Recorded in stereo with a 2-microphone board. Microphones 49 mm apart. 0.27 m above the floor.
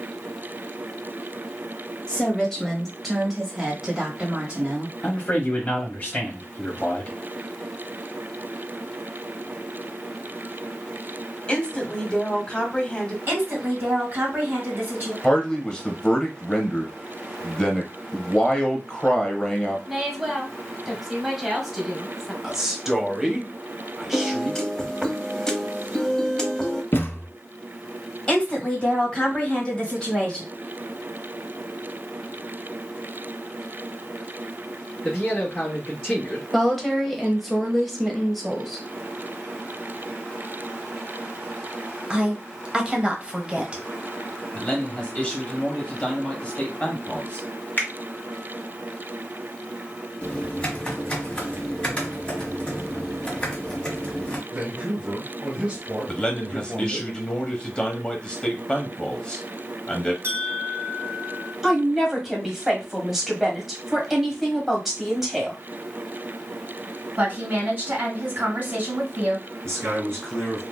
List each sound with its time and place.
2.1 s a woman speaking: 20° left (ahead or behind), 1.6 m; by 4.9 s 30° right (ahead or behind), 1.7 m
5.0 s a man speaking: 30° left (ahead or behind), 1.2 m
11.5 s a woman speaking: 25° left (ahead or behind), 1.2 m
13.3 s a woman speaking: 50° right (ahead or behind), 2 m
15.2 s a man speaking: 15° left (ahead or behind), 0.9 m
19.9 s a woman speaking: 5° right (ahead or behind), 1.6 m
22.4 s a man speaking: 10° right (ahead or behind), 1.0 m
24.1 s a piano: 15° left (ahead or behind), 0.8 m
26.9 s a thud: 55° left (ahead or behind), 1.1 m
28.3 s a woman speaking: 20° left (ahead or behind), 1.8 m
35.0 s a man speaking: 20° left (ahead or behind), 1.3 m
36.5 s a woman speaking: centre (ahead or behind), 1.1 m
42.1 s a woman speaking: 20° right (ahead or behind), 1.0 m
44.5 s a man speaking: 25° left (ahead or behind), 1.4 m
47.8 s a finger snap: 35° left (ahead or behind), 1.5 m
50.2 s typing on a keyboard: 20° left (ahead or behind), 1.8 m
54.5 s a man speaking: 20° right (ahead or behind), 1.2 m
56.1 s a man speaking: 20° left (ahead or behind), 1.0 m
60.2 s a bell: 50° right (ahead or behind), 2 m
61.6 s a woman speaking: 5° right (ahead or behind), 1.3 m
67.2 s a woman speaking: 40° right (ahead or behind), 2 m
69.6 s a man speaking: 60° right (ahead or behind), 2.5 m